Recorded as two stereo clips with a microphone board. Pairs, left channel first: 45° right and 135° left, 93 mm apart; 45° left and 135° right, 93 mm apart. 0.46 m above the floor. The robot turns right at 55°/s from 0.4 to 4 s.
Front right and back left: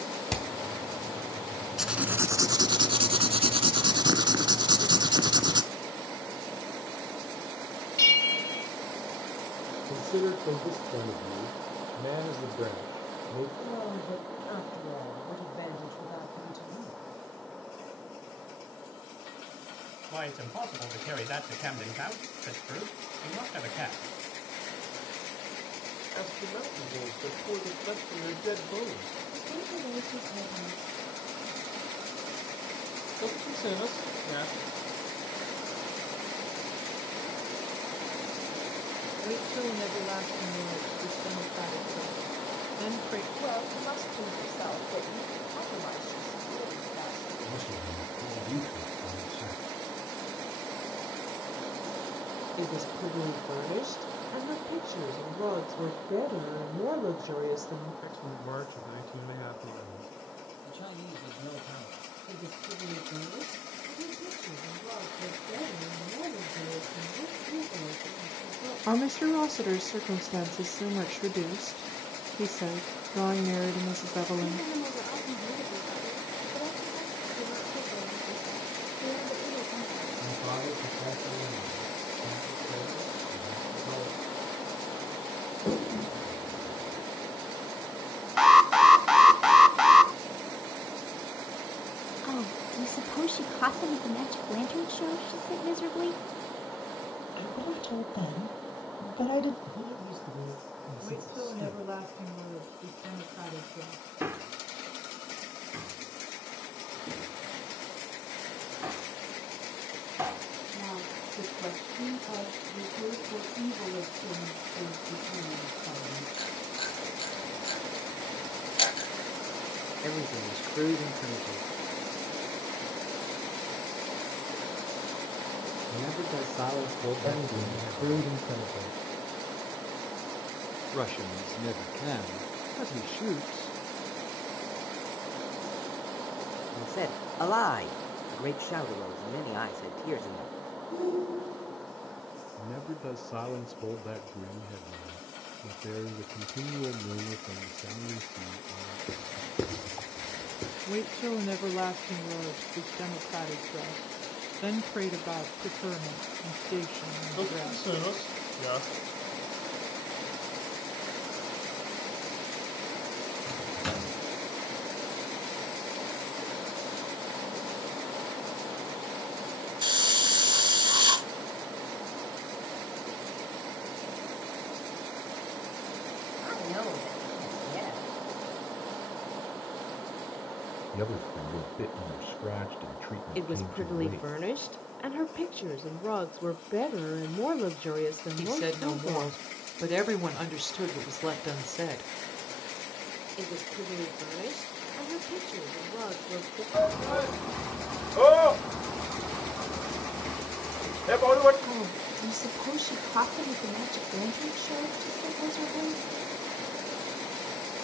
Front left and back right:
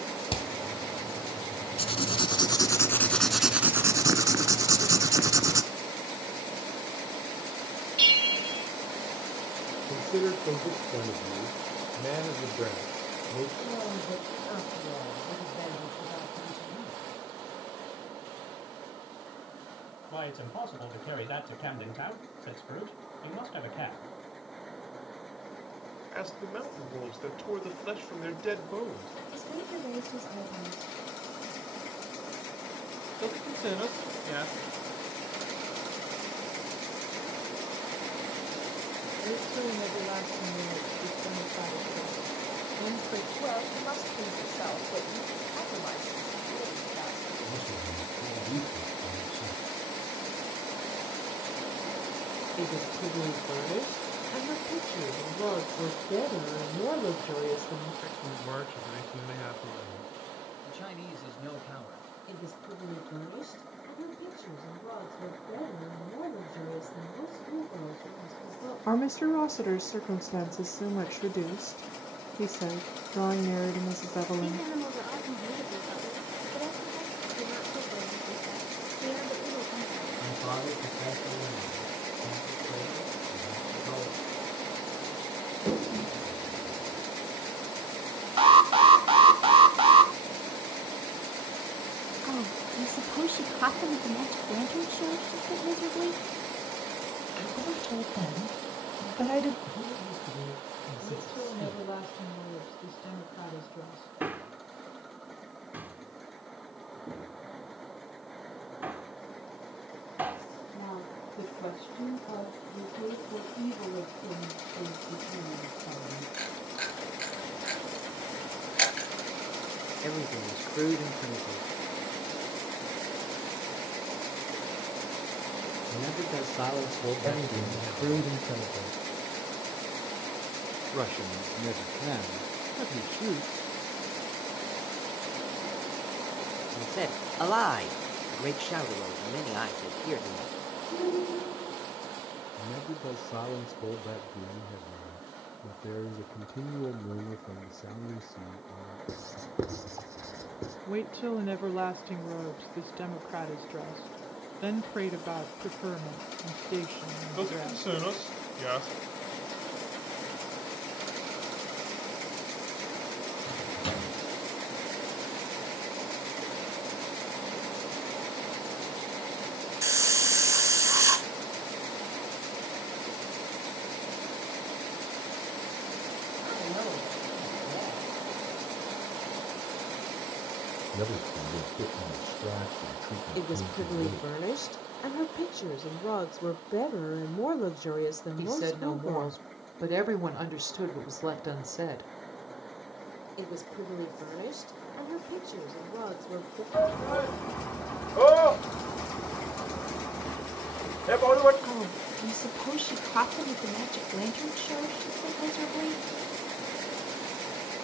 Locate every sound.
0.3 s hammering: 40° left, 3 m
1.8 s writing: 50° left, 1.1 m; by 5.6 s 170° left, 1.1 m
8.0 s a bell: 100° right, 0.7 m
9.9 s a man speaking: 150° left, 1.2 m
13.6 s a woman speaking: 5° right, 2.5 m
20.1 s a man speaking: 50° left, 3.5 m
26.1 s a man speaking: 55° right, 1.8 m
29.3 s a woman speaking: 170° left, 2 m
33.2 s a man speaking: 70° right, 1.2 m
39.2 s a woman speaking: 155° right, 1.4 m
43.3 s a woman speaking: 10° right, 1.8 m
47.5 s a man speaking: 50° left, 7 m
52.6 s a woman speaking: 105° left, 1.8 m
58.0 s a man speaking: 35° right, 1.1 m
60.6 s a man speaking: 40° right, 2.5 m
62.3 s a woman speaking: 95° left, 4.5 m
68.9 s a woman speaking: 50° left, 0.8 m
74.4 s a woman speaking: 60° right, 1.5 m
80.2 s a man speaking: 135° left, 5 m
85.7 s a toilet flushing: 70° right, 0.7 m
88.4 s an alarm: 140° right, 1.1 m
92.2 s a woman speaking: 100° right, 0.9 m
97.4 s a woman speaking: 40° right, 2.5 m
99.7 s a man speaking: 155° left, 3.5 m
101.0 s a woman speaking: 70° left, 4.5 m
104.2 s a man speaking: 170° left, 0.8 m
110.7 s a woman speaking: 40° left, 3.5 m
116.3 s a camera shutter: 35° right, 4.5 m
120.0 s a man speaking: 15° left, 0.8 m
125.9 s a man speaking: 140° left, 1.4 m
127.2 s a man speaking: 160° left, 1.6 m
130.9 s a man speaking: 100° right, 0.7 m
136.7 s a man speaking: 40° right, 0.8 m
140.9 s a shout: 30° right, 5.5 m
142.6 s a man speaking: 40° left, 0.9 m
149.1 s writing: 120° right, 1.5 m
150.9 s a woman speaking: 100° right, 0.7 m
157.3 s a man speaking: 55° right, 1.8 m
163.4 s a microwave: 40° left, 3.5 m
169.8 s a hiss: 165° left, 1.2 m
176.4 s a woman speaking: 150° right, 3 m
180.9 s a man speaking: 105° right, 1.4 m
183.3 s a woman speaking: 20° left, 1.0 m
188.4 s a woman speaking: 140° right, 1.5 m
193.4 s a woman speaking: 145° right, 1.6 m
196.7 s a shout: 30° left, 0.8 m
201.6 s a woman speaking: 115° left, 1.8 m